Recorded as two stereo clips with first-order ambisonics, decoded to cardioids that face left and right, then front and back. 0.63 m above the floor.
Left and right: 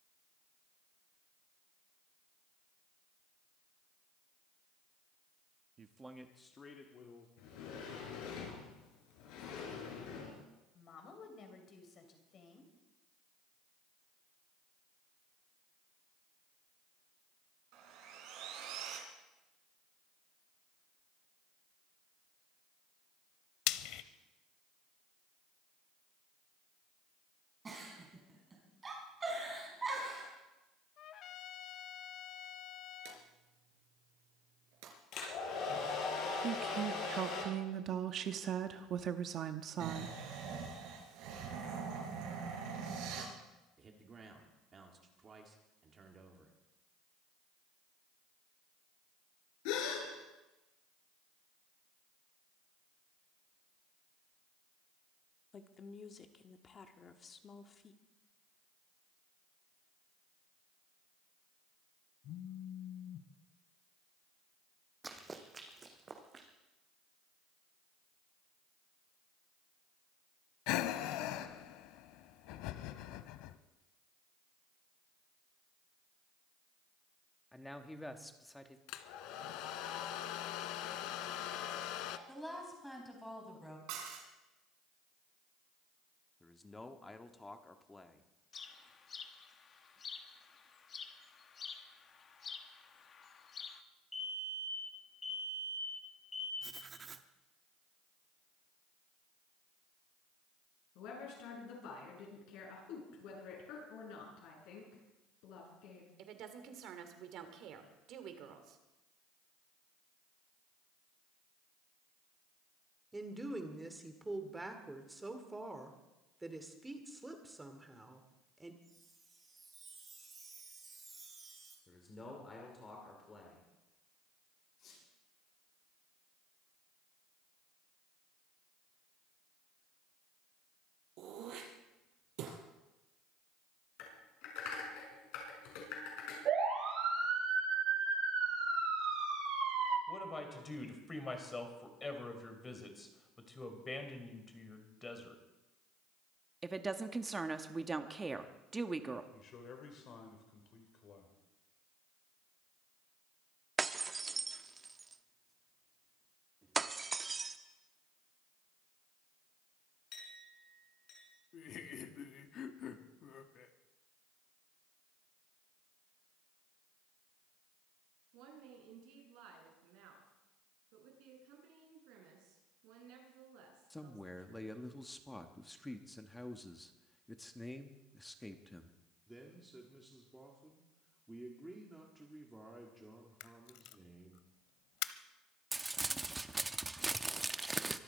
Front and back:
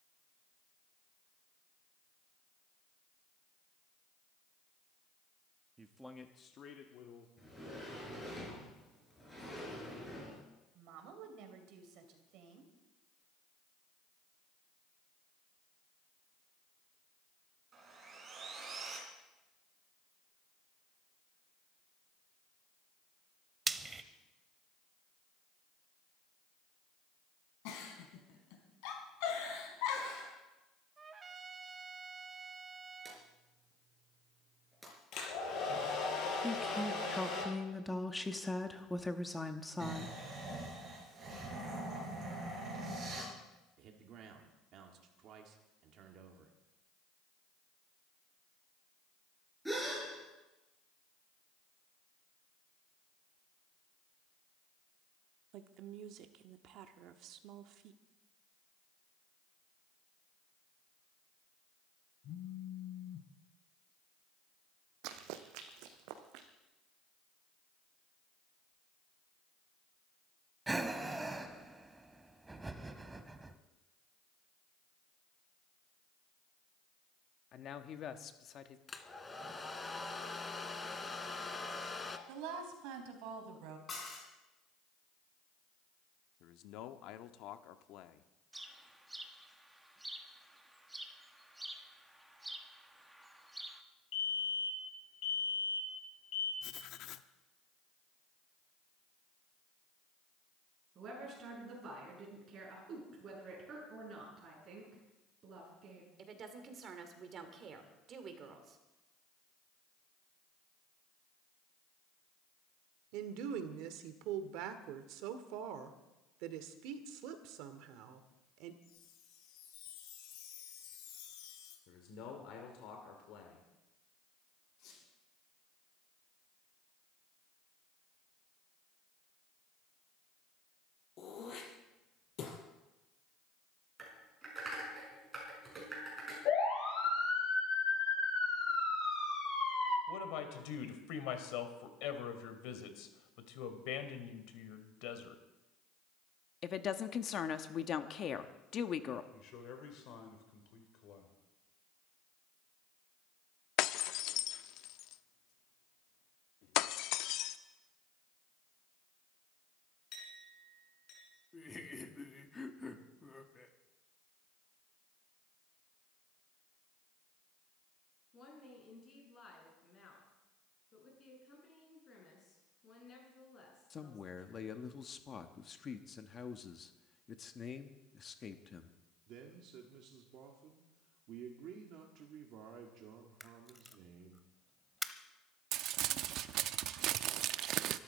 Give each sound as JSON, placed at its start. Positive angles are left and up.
{"t": 5.8, "sound": "a man speaking", "azimuth_deg": -125, "distance_m": 0.9}
{"t": 7.4, "sound": "a sliding door", "azimuth_deg": 85, "distance_m": 5.5}
{"t": 10.8, "sound": "a woman speaking", "azimuth_deg": 150, "distance_m": 3.0}
{"t": 17.7, "sound": "sawing", "azimuth_deg": -115, "distance_m": 3.0}
{"t": 23.7, "sound": "frying", "azimuth_deg": 105, "distance_m": 0.7}
{"t": 27.6, "sound": "a giggle", "azimuth_deg": -15, "distance_m": 4.5}
{"t": 31.0, "sound": "a trumpet", "azimuth_deg": 120, "distance_m": 0.9}
{"t": 33.0, "sound": "a drawer", "azimuth_deg": -95, "distance_m": 4.5}
{"t": 35.1, "sound": "a hair dryer", "azimuth_deg": 50, "distance_m": 5.0}
{"t": 36.4, "sound": "a woman speaking", "azimuth_deg": -80, "distance_m": 0.8}
{"t": 39.8, "sound": "snoring", "azimuth_deg": -115, "distance_m": 6.0}
{"t": 43.8, "sound": "a man speaking", "azimuth_deg": -150, "distance_m": 1.8}
{"t": 49.6, "sound": "a gasp", "azimuth_deg": 95, "distance_m": 4.0}
{"t": 55.5, "sound": "a woman speaking", "azimuth_deg": 155, "distance_m": 1.0}
{"t": 62.2, "sound": "a phone buzzing", "azimuth_deg": 45, "distance_m": 1.7}
{"t": 65.0, "sound": "running footsteps", "azimuth_deg": -170, "distance_m": 1.6}
{"t": 70.7, "sound": "breathing", "azimuth_deg": 100, "distance_m": 0.9}
{"t": 77.5, "sound": "a man speaking", "azimuth_deg": 5, "distance_m": 1.1}
{"t": 78.9, "sound": "a hair dryer", "azimuth_deg": 80, "distance_m": 1.0}
{"t": 82.3, "sound": "a woman speaking", "azimuth_deg": 180, "distance_m": 4.0}
{"t": 83.9, "sound": "dishes clattering", "azimuth_deg": -70, "distance_m": 4.0}
{"t": 86.4, "sound": "a man speaking", "azimuth_deg": 10, "distance_m": 1.0}
{"t": 88.5, "sound": "a bird", "azimuth_deg": 105, "distance_m": 1.1}
{"t": 94.1, "sound": "a fire alarm", "azimuth_deg": 10, "distance_m": 3.0}
{"t": 96.6, "sound": "writing", "azimuth_deg": -25, "distance_m": 0.8}
{"t": 101.0, "sound": "a woman speaking", "azimuth_deg": 120, "distance_m": 7.0}
{"t": 106.2, "sound": "a woman speaking", "azimuth_deg": -125, "distance_m": 2.0}
{"t": 113.1, "sound": "a woman speaking", "azimuth_deg": -170, "distance_m": 1.7}
{"t": 118.8, "sound": "a chime", "azimuth_deg": -15, "distance_m": 4.0}
{"t": 121.9, "sound": "a man speaking", "azimuth_deg": 20, "distance_m": 2.5}
{"t": 124.8, "sound": "a squeak", "azimuth_deg": 40, "distance_m": 8.5}
{"t": 131.2, "sound": "throat clearing", "azimuth_deg": -55, "distance_m": 3.5}
{"t": 134.0, "sound": "typing on a keyboard", "azimuth_deg": 105, "distance_m": 6.0}
{"t": 136.4, "sound": "a siren", "azimuth_deg": -35, "distance_m": 9.0}
{"t": 140.1, "sound": "a man speaking", "azimuth_deg": 15, "distance_m": 2.5}
{"t": 146.6, "sound": "a woman speaking", "azimuth_deg": -20, "distance_m": 0.8}
{"t": 149.3, "sound": "a man speaking", "azimuth_deg": 35, "distance_m": 2.5}
{"t": 153.8, "sound": "breaking glass", "azimuth_deg": -15, "distance_m": 0.5}
{"t": 160.1, "sound": "a clink", "azimuth_deg": 45, "distance_m": 5.5}
{"t": 161.5, "sound": "laughter", "azimuth_deg": 70, "distance_m": 1.2}
{"t": 168.3, "sound": "a woman speaking", "azimuth_deg": -65, "distance_m": 6.0}
{"t": 173.9, "sound": "a man speaking", "azimuth_deg": 15, "distance_m": 0.9}
{"t": 179.3, "sound": "a man speaking", "azimuth_deg": -175, "distance_m": 1.7}
{"t": 183.4, "sound": "a camera shutter", "azimuth_deg": 90, "distance_m": 0.8}
{"t": 185.7, "sound": "crumpling", "azimuth_deg": -170, "distance_m": 0.5}